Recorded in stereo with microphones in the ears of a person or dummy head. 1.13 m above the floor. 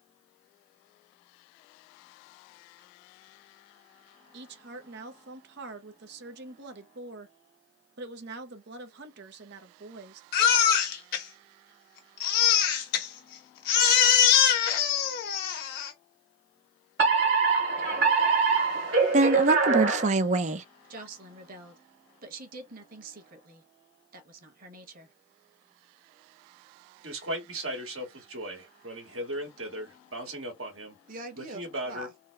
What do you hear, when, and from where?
4.3 s a woman speaking: 60° right (ahead or behind), 0.6 m
10.3 s a baby crying: 50° left (ahead or behind), 1.3 m
17.0 s a fire alarm: 50° right (ahead or behind), 2 m
19.1 s a woman speaking: 50° right (ahead or behind), 0.6 m
20.9 s a woman speaking: 60° right (ahead or behind), 1.4 m
27.0 s a man speaking: 65° right (ahead or behind), 1.7 m
31.1 s a woman speaking: 55° right (ahead or behind), 1.1 m